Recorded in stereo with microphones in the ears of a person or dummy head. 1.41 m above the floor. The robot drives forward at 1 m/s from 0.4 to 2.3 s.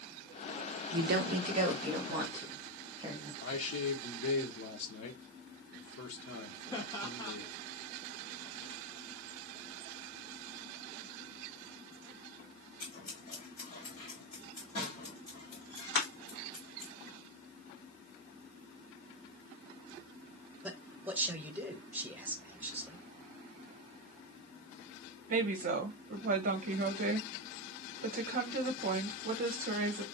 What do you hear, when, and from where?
0.9 s a woman speaking: 55° right (ahead or behind), 0.7 m; by 3.3 s 20° right (ahead or behind), 1.8 m
3.4 s a man speaking: 80° left, 1.0 m
6.7 s laughter: 20° left (ahead or behind), 0.7 m
12.8 s scissors: 40° left (ahead or behind), 2.5 m
15.9 s crushing: 65° left (ahead or behind), 1.7 m
20.6 s a man speaking: 10° right (ahead or behind), 0.8 m
25.3 s a woman speaking: 40° right (ahead or behind), 0.8 m